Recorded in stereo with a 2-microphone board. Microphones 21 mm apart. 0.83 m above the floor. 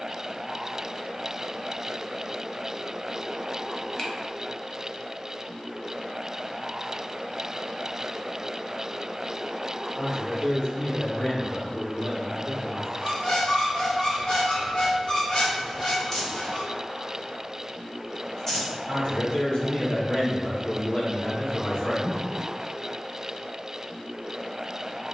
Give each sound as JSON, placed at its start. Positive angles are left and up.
{"t": 4.0, "sound": "a finger snap", "side_deg": 35, "distance_m": 0.7}
{"t": 9.9, "sound": "a man speaking", "side_deg": 55, "distance_m": 1.7}
{"t": 13.0, "sound": "a squeak", "side_deg": 60, "distance_m": 1.4}
{"t": 16.1, "sound": "crumpling", "side_deg": 35, "distance_m": 1.2}
{"t": 18.9, "sound": "a man speaking", "side_deg": 60, "distance_m": 1.5}